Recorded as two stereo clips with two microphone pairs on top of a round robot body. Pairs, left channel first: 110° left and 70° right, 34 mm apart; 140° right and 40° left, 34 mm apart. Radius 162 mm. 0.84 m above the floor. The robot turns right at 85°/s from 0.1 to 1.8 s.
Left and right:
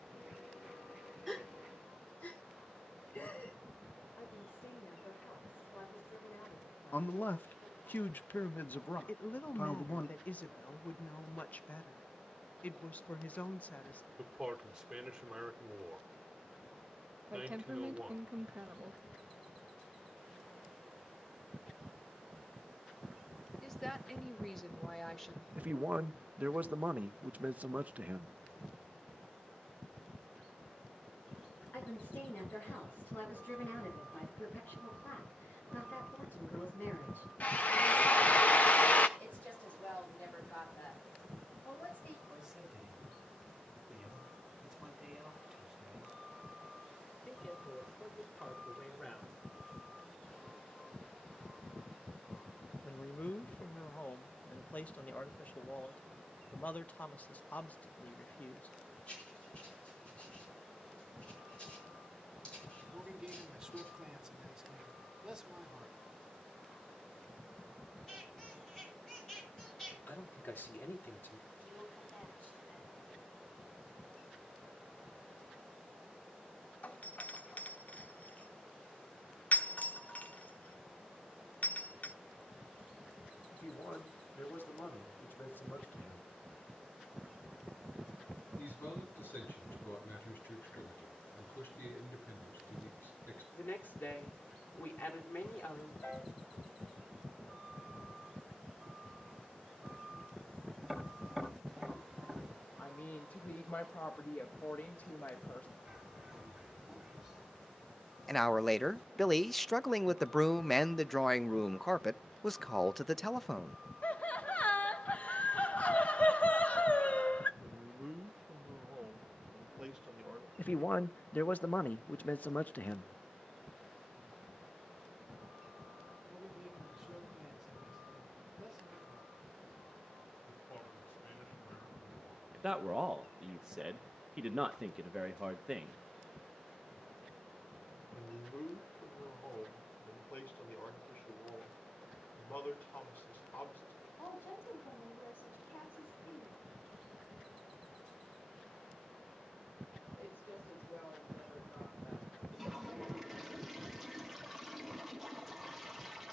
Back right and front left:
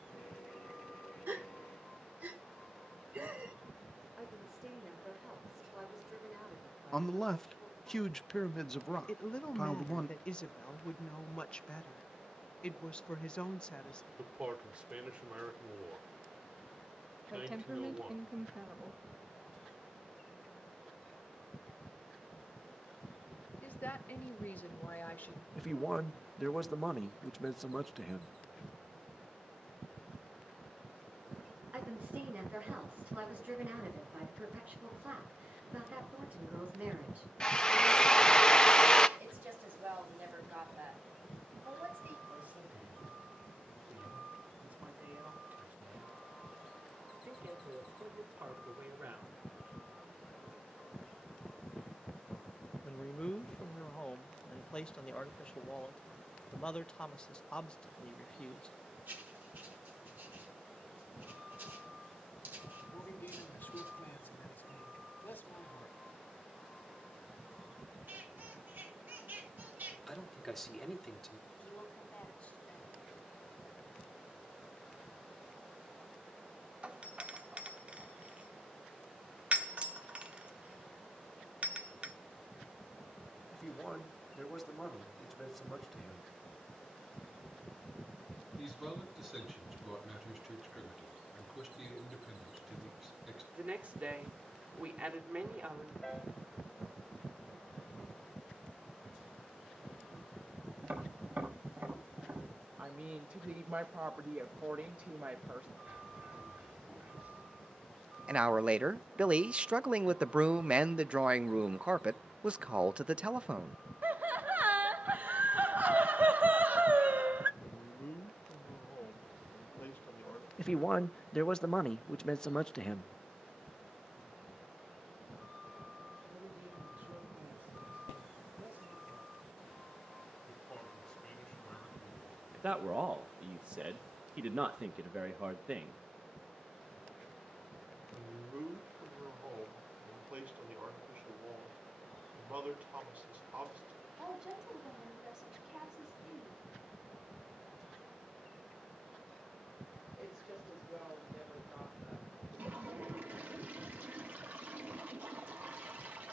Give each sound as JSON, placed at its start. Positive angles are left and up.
{"t": 1.3, "sound": "a gasp", "azimuth_deg": 25, "distance_m": 1.6}
{"t": 4.2, "sound": "a woman speaking", "azimuth_deg": 120, "distance_m": 3.0}
{"t": 6.9, "sound": "a man speaking", "azimuth_deg": 140, "distance_m": 0.9}
{"t": 9.1, "sound": "a woman speaking", "azimuth_deg": 160, "distance_m": 0.8}
{"t": 14.2, "sound": "a man speaking", "azimuth_deg": -10, "distance_m": 2.5}
{"t": 17.3, "sound": "a woman speaking", "azimuth_deg": -30, "distance_m": 1.2}
{"t": 23.6, "sound": "a woman speaking", "azimuth_deg": -155, "distance_m": 1.7}
{"t": 25.6, "sound": "a man speaking", "azimuth_deg": -45, "distance_m": 0.9}
{"t": 31.7, "sound": "a woman speaking", "azimuth_deg": 80, "distance_m": 10.0}
{"t": 37.4, "sound": "a drill", "azimuth_deg": 155, "distance_m": 0.6}
{"t": 39.2, "sound": "a woman speaking", "azimuth_deg": 60, "distance_m": 6.5}
{"t": 42.3, "sound": "a man speaking", "azimuth_deg": 10, "distance_m": 7.0}
{"t": 47.2, "sound": "a man speaking", "azimuth_deg": 30, "distance_m": 3.0}
{"t": 52.8, "sound": "a man speaking", "azimuth_deg": 160, "distance_m": 0.8}
{"t": 59.1, "sound": "writing", "azimuth_deg": 55, "distance_m": 5.0}
{"t": 62.9, "sound": "a man speaking", "azimuth_deg": -130, "distance_m": 2.5}
{"t": 68.1, "sound": "a squeak", "azimuth_deg": 35, "distance_m": 9.0}
{"t": 70.1, "sound": "a man speaking", "azimuth_deg": 135, "distance_m": 2.0}
{"t": 71.5, "sound": "a woman speaking", "azimuth_deg": 160, "distance_m": 6.0}
{"t": 76.8, "sound": "a doorbell", "azimuth_deg": 75, "distance_m": 1.3}
{"t": 83.5, "sound": "a man speaking", "azimuth_deg": 130, "distance_m": 4.0}
{"t": 88.6, "sound": "a man speaking", "azimuth_deg": 120, "distance_m": 8.5}
{"t": 93.5, "sound": "a woman speaking", "azimuth_deg": 85, "distance_m": 2.5}
{"t": 96.0, "sound": "a piano", "azimuth_deg": 140, "distance_m": 7.0}
{"t": 100.8, "sound": "tapping", "azimuth_deg": 20, "distance_m": 6.0}
{"t": 102.8, "sound": "a woman speaking", "azimuth_deg": 80, "distance_m": 1.1}
{"t": 105.8, "sound": "a bird", "azimuth_deg": 10, "distance_m": 7.0}
{"t": 108.3, "sound": "a man speaking", "azimuth_deg": 10, "distance_m": 0.7}
{"t": 114.0, "sound": "laughter", "azimuth_deg": 60, "distance_m": 0.9}
{"t": 117.6, "sound": "a man speaking", "azimuth_deg": -125, "distance_m": 1.1}
{"t": 120.6, "sound": "a man speaking", "azimuth_deg": 155, "distance_m": 0.8}
{"t": 126.2, "sound": "a man speaking", "azimuth_deg": 20, "distance_m": 6.0}
{"t": 130.5, "sound": "a man speaking", "azimuth_deg": 150, "distance_m": 4.0}
{"t": 132.5, "sound": "a man speaking", "azimuth_deg": -5, "distance_m": 0.9}
{"t": 138.1, "sound": "a man speaking", "azimuth_deg": 75, "distance_m": 5.0}
{"t": 144.2, "sound": "a woman speaking", "azimuth_deg": 110, "distance_m": 7.0}
{"t": 150.2, "sound": "a woman speaking", "azimuth_deg": 115, "distance_m": 9.0}
{"t": 152.5, "sound": "a toilet flushing", "azimuth_deg": 15, "distance_m": 1.4}